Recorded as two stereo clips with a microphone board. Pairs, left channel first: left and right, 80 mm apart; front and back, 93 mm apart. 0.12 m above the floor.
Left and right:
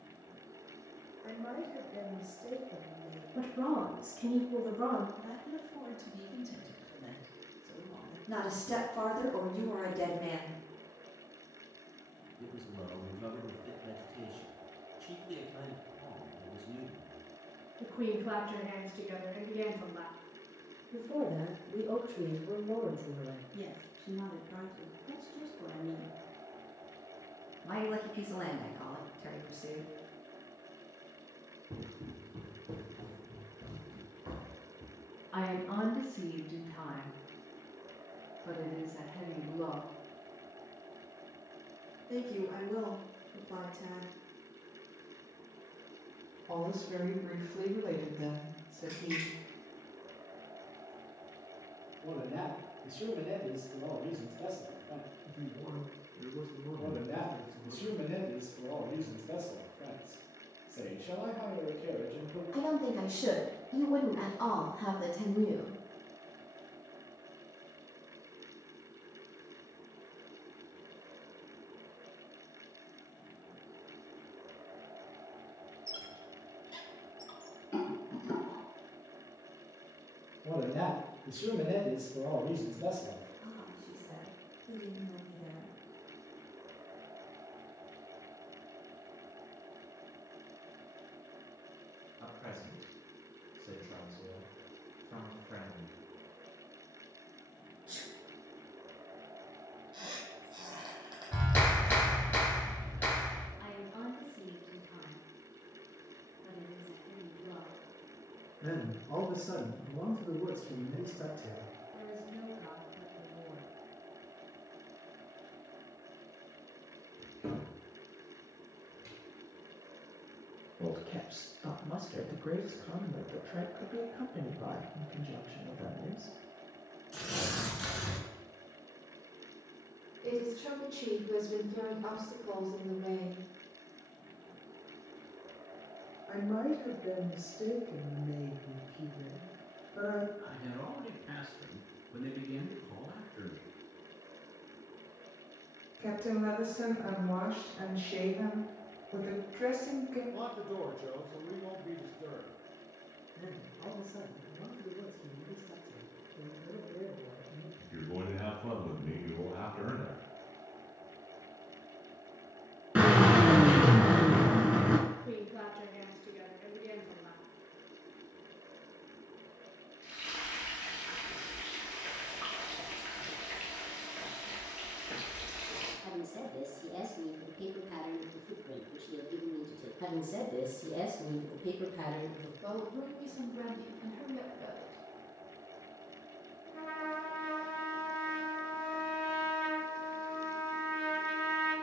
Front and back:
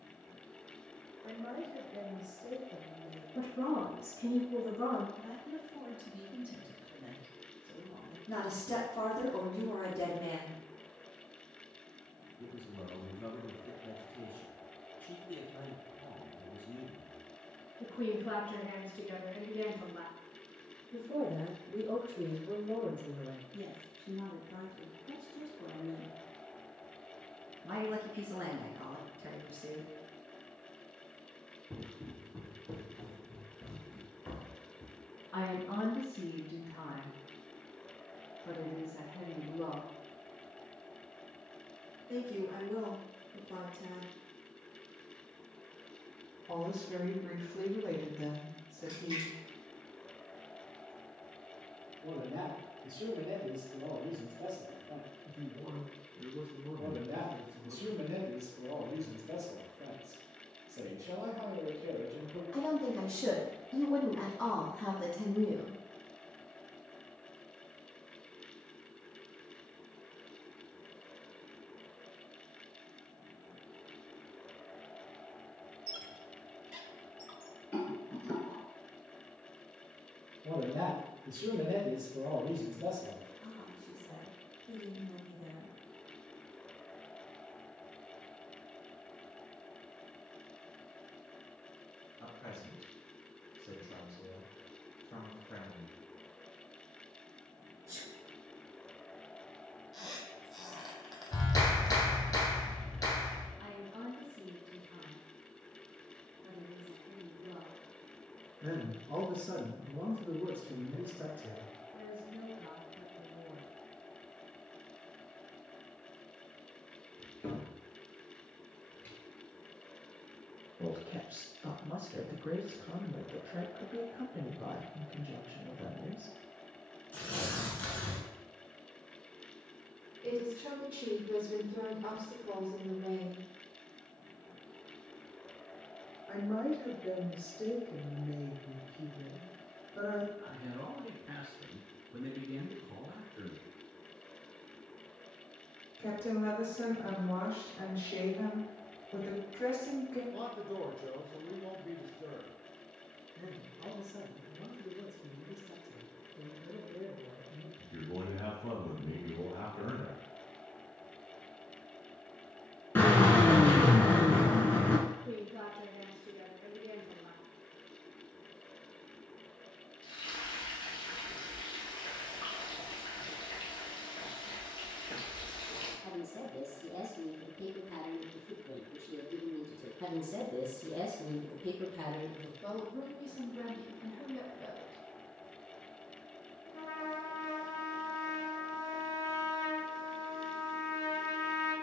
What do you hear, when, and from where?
1.2 s a woman speaking: 170° left, 2.0 m
3.4 s a woman speaking: 30° right, 1.7 m
5.2 s a woman speaking: 110° left, 1.6 m
8.3 s a woman speaking: 45° left, 1.4 m
12.4 s a man speaking: 15° right, 1.2 m
17.8 s a woman speaking: 55° right, 1.3 m
20.9 s a woman speaking: 60° right, 1.9 m
23.5 s a woman speaking: 10° left, 1.6 m
27.6 s a woman speaking: 130° left, 1.3 m
31.7 s footsteps: 105° right, 0.6 m; by 35.0 s 80° right, 2 m
35.3 s a woman speaking: 40° left, 1.2 m
42.1 s a woman speaking: 120° right, 2 m
46.5 s a woman speaking: 95° right, 1.9 m
48.9 s a splash: 160° right, 1.7 m
52.0 s a man speaking: 165° right, 2 m
55.2 s a man speaking: 135° right, 1.3 m
56.8 s a man speaking: 140° left, 1.5 m
62.5 s a woman speaking: 75° left, 1.2 m
75.9 s a squeak: 105° left, 1.7 m
77.7 s a rattle: 65° left, 1.8 m
80.4 s a man speaking: 175° right, 1.9 m
83.4 s a woman speaking: 55° right, 1.6 m
92.2 s a man speaking: 55° right, 1.4 m
97.9 s a sneeze: 155° right, 1.3 m
99.9 s a squeak: 90° right, 0.9 m
101.3 s a clap: 30° left, 1.6 m
103.6 s a woman speaking: 170° left, 1.6 m
108.6 s a man speaking: 135° left, 1.6 m
111.9 s a woman speaking: 145° left, 1.1 m
117.2 s a cupboard door: 60° right, 1.0 m
120.8 s a woman speaking: 130° right, 1.2 m
127.1 s tearing paper: 15° left, 1.1 m
130.2 s a woman speaking: 110° right, 2 m
136.3 s a woman speaking: 65° left, 1.4 m
140.4 s a man speaking: 135° right, 1.3 m
146.0 s a woman speaking: 45° right, 1.9 m
150.3 s a man speaking: 70° right, 1.3 m
153.4 s a man speaking: 105° left, 1.1 m
157.8 s a man speaking: 10° right, 1.9 m
162.9 s a drill: 35° right, 0.8 m
165.1 s a woman speaking: 175° left, 1.5 m
170.0 s frying: 15° right, 1.3 m
176.0 s a woman speaking: 15° left, 1.8 m
180.0 s a woman speaking: 140° left, 1.3 m
182.6 s a woman speaking: 80° right, 1.9 m
186.7 s a trumpet: 25° left, 0.9 m